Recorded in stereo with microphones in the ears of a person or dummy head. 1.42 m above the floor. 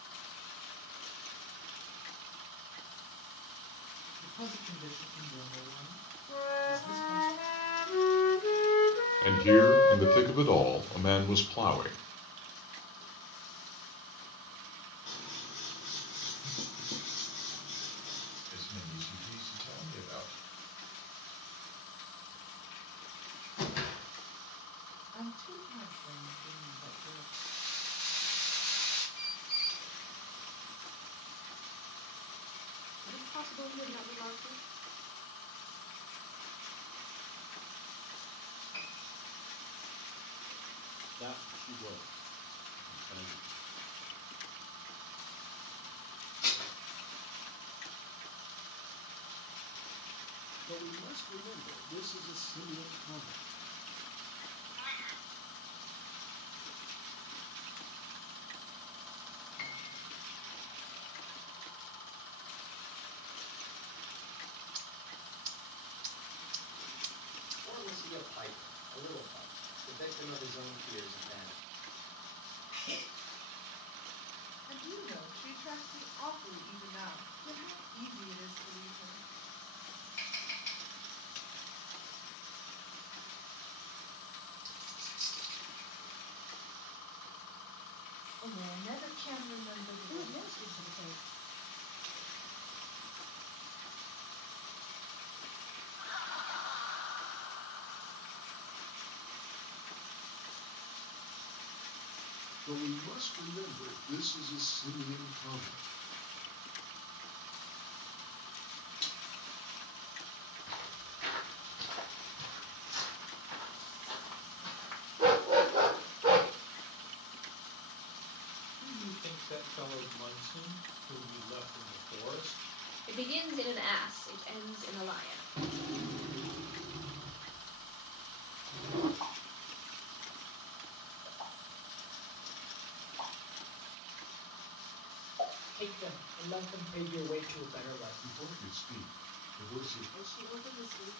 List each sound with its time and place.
4.2 s a man speaking: 35° left (ahead or behind), 1.9 m
6.3 s a flute: 40° left (ahead or behind), 0.7 m
9.2 s a man speaking: 20° left (ahead or behind), 0.8 m
15.1 s scissors: 30° left (ahead or behind), 0.8 m
18.5 s a man speaking: centre (ahead or behind), 2.5 m
23.6 s a whoosh: 65° left (ahead or behind), 0.9 m
25.1 s a woman speaking: 10° right (ahead or behind), 2 m
27.3 s keys jangling: 5° left (ahead or behind), 1.7 m
29.1 s a squeak: 25° left (ahead or behind), 3 m
33.0 s a woman speaking: 20° left (ahead or behind), 1.0 m
38.7 s a piano: 25° left (ahead or behind), 1.4 m
41.2 s a man speaking: 10° right (ahead or behind), 1.1 m
46.4 s dishes clattering: 20° left (ahead or behind), 1.0 m
50.7 s a man speaking: 25° left (ahead or behind), 0.8 m
54.8 s a cat meowing: 5° left (ahead or behind), 1.8 m
59.6 s a piano: 45° left (ahead or behind), 0.6 m
64.8 s ticking: 40° right (ahead or behind), 0.6 m
67.6 s a man speaking: 15° left (ahead or behind), 3 m
72.7 s a gasp: 30° left (ahead or behind), 3 m
74.7 s a woman speaking: 5° right (ahead or behind), 1.9 m
80.2 s tapping: 10° left (ahead or behind), 2.5 m
84.7 s a dropped coin: 40° right (ahead or behind), 1.0 m
88.4 s a woman speaking: 5° left (ahead or behind), 3.5 m
90.1 s a woman speaking: 30° left (ahead or behind), 1.7 m
96.0 s laughter: 70° left (ahead or behind), 0.8 m
102.7 s a man speaking: 5° right (ahead or behind), 1.6 m
109.0 s a snare drum: 25° left (ahead or behind), 0.8 m
110.7 s footsteps: 45° right (ahead or behind), 1.8 m; by 115.0 s centre (ahead or behind), 3.5 m
115.2 s a dog barking: 20° right (ahead or behind), 1.5 m
118.8 s a man speaking: 25° left (ahead or behind), 1.4 m
123.1 s a woman speaking: 10° right (ahead or behind), 1.3 m
125.6 s a drawer: 25° right (ahead or behind), 0.8 m
129.2 s a pop: 25° left (ahead or behind), 3 m
135.8 s a man speaking: 10° left (ahead or behind), 3 m
138.2 s a man speaking: 5° right (ahead or behind), 2.5 m
140.1 s a woman speaking: 25° left (ahead or behind), 1.1 m